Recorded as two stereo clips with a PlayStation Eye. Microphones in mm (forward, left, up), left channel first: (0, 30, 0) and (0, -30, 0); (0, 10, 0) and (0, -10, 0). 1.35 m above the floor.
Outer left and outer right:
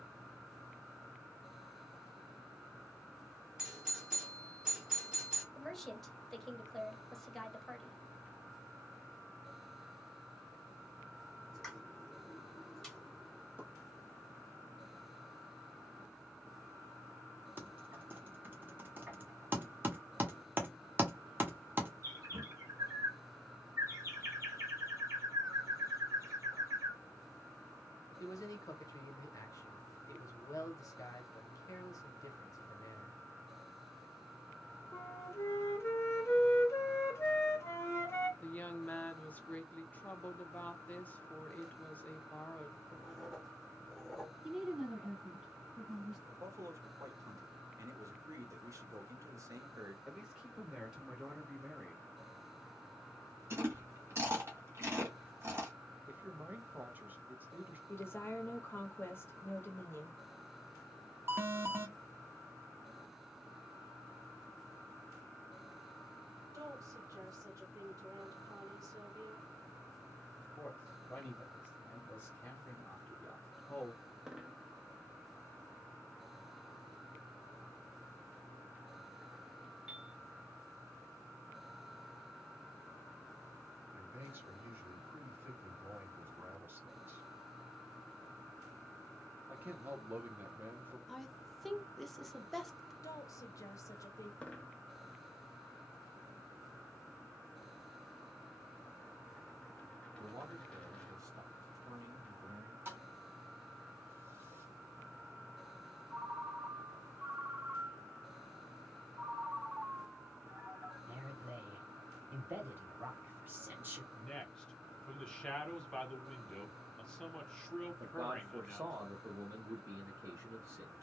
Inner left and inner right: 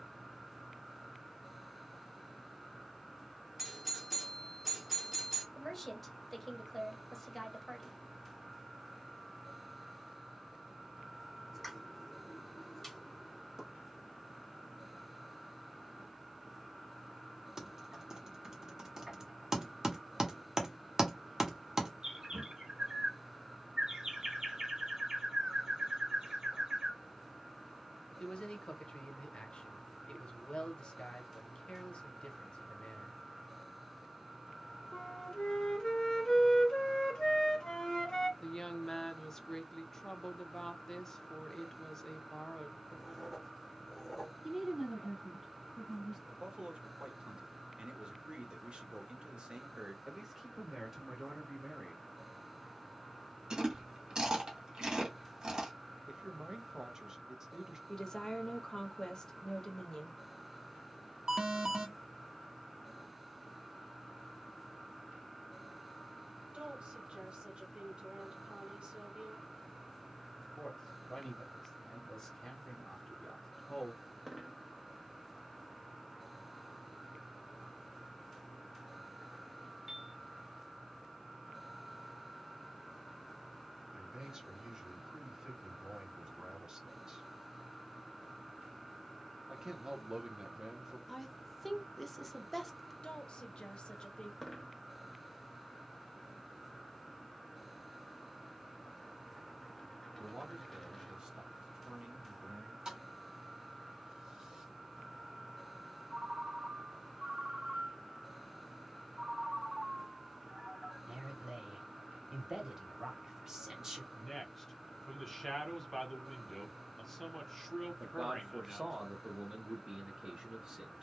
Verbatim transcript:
The merchant, the king declared, was to guide the party. If there was any coquetry in the action, it was well disguised by the careless indifference of her manner. The young man was greatly troubled about this, for it was a borrowed coat. He made another effort for conversation. The buffaloes were quite hunted, and it was agreed that we should go into the same herd. At least keep them there till my daughter be married. If your mind falters, it's leadership. We desire no conquest, no dominion. Don't suggest such a thing to Aunt Polly, Sylvia. Of course, Bunny by this time was scampering off to the opposite cove. Their banks are usually pretty thickly lined with rattlesnakes. I can't help loving that man for... I think this is the best... Don't suggest such a thing. The water's edge had stopped, turning and glaring. There it lay, embedded in the rock for centuries. Next, from the shadows by the window, a somewhat shrill purring. But God foresaw that the woman would be an occasion of sin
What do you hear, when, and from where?
3.6 s a doorbell: 15° right (ahead or behind), 1.0 m
5.5 s a woman speaking: 5° left (ahead or behind), 0.8 m
11.5 s a pop: 5° left (ahead or behind), 1.2 m
13.6 s a pop: 25° right (ahead or behind), 0.8 m
17.6 s typing on a keyboard: 30° right (ahead or behind), 0.8 m
22.0 s a bird: 55° right (ahead or behind), 1.1 m
28.1 s a man speaking: 65° left (ahead or behind), 0.9 m
34.9 s a flute: 45° left (ahead or behind), 0.8 m
38.4 s a woman speaking: 25° left (ahead or behind), 0.5 m
42.9 s writing: centre (ahead or behind), 0.8 m
44.4 s a woman speaking: 15° right (ahead or behind), 1.3 m
46.3 s a man speaking: 60° right (ahead or behind), 0.8 m
50.0 s a man speaking: 5° right (ahead or behind), 0.9 m
53.5 s chewing: 45° right (ahead or behind), 1.1 m
56.1 s a man speaking: 30° right (ahead or behind), 0.5 m
57.9 s a woman speaking: 35° left (ahead or behind), 0.7 m
61.3 s an alarm: 40° right (ahead or behind), 0.7 m
66.5 s a woman speaking: 70° right (ahead or behind), 1.1 m
70.4 s a man speaking: 15° left (ahead or behind), 0.9 m
74.3 s a dropped coin: 10° right (ahead or behind), 0.7 m
79.9 s a piano: 15° right (ahead or behind), 0.6 m
83.9 s a man speaking: 35° right (ahead or behind), 1.1 m
89.5 s a man speaking: 30° right (ahead or behind), 0.6 m
91.1 s a woman speaking: centre (ahead or behind), 0.6 m
93.0 s a woman speaking: 60° left (ahead or behind), 0.6 m
94.4 s a dropped coin: 20° left (ahead or behind), 0.6 m
100.1 s a man speaking: 60° right (ahead or behind), 1.0 m
102.8 s a thud: 40° right (ahead or behind), 1.3 m
106.1 s a ringtone: 25° right (ahead or behind), 0.5 m
111.1 s a man speaking: 30° right (ahead or behind), 1.0 m
114.1 s a man speaking: 10° left (ahead or behind), 1.0 m
118.0 s a man speaking: 50° right (ahead or behind), 0.6 m